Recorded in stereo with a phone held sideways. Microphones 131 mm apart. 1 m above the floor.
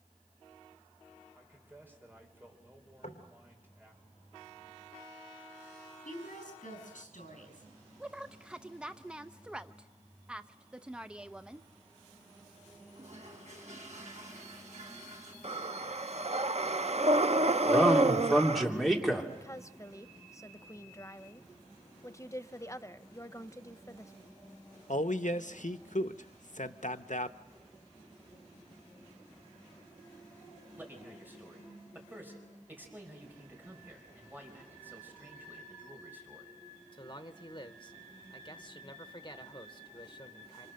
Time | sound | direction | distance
1.4 | a man speaking | 15° right (ahead or behind) | 5 m
3.0 | knocking | 65° left (ahead or behind) | 3 m
6.0 | a woman speaking | 75° left (ahead or behind) | 7 m
8.0 | a woman speaking | 5° right (ahead or behind) | 0.5 m
12.9 | a toilet flushing | 60° right (ahead or behind) | 5 m
15.4 | breathing | 55° right (ahead or behind) | 0.6 m
17.6 | a man speaking | centre (ahead or behind) | 3 m
19.3 | a woman speaking | 25° left (ahead or behind) | 0.7 m
24.9 | a man speaking | 70° left (ahead or behind) | 0.7 m
30.8 | a man speaking | 15° right (ahead or behind) | 4.5 m
36.9 | a man speaking | 40° left (ahead or behind) | 1.0 m